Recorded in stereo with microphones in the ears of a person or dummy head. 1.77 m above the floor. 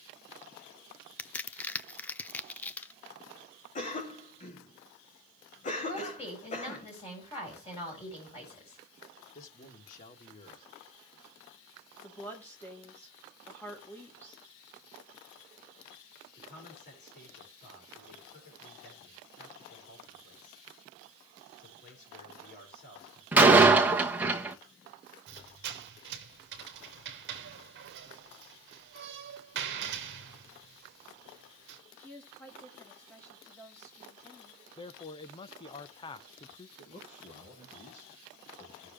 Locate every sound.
1.2 s a crack: 10° left (ahead or behind), 0.5 m
3.8 s a cough: 35° left (ahead or behind), 2.5 m
5.9 s a woman speaking: 30° left (ahead or behind), 8 m
9.3 s a man speaking: 45° left (ahead or behind), 2.5 m
12.0 s a woman speaking: 10° left (ahead or behind), 2.5 m
16.4 s a man speaking: 50° left (ahead or behind), 6 m
23.3 s a door slam: 15° right (ahead or behind), 1.2 m
25.3 s a squeak: 60° right (ahead or behind), 1.3 m
32.0 s a woman speaking: 5° left (ahead or behind), 2.5 m
34.8 s a man speaking: 25° left (ahead or behind), 0.5 m
36.8 s a man speaking: 35° left (ahead or behind), 3 m